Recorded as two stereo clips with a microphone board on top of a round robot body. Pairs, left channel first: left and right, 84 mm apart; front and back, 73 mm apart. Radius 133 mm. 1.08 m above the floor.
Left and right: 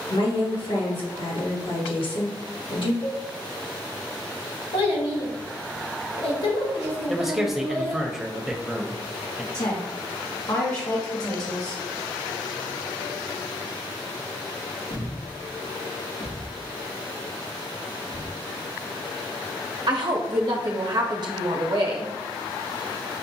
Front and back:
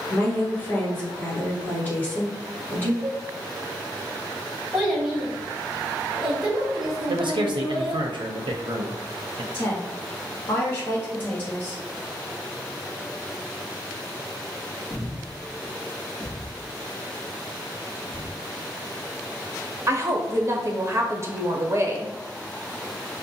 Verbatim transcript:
My young friends have gathered, replied Jason. Would you? There was scarcely any furniture in the big room. Ten. Irish white potatoes. I hope that nothing will happen to you on the way.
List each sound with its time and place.
0.1 s a woman speaking: 65° left, 1.5 m
3.0 s a cowbell: 95° left, 1.7 m
4.7 s a child speaking: 95° left, 1.3 m
7.1 s a man speaking: 175° right, 0.6 m
9.5 s a woman speaking: 55° left, 1.0 m
14.9 s breathing: 65° left, 0.9 m
19.9 s a woman speaking: 130° right, 0.8 m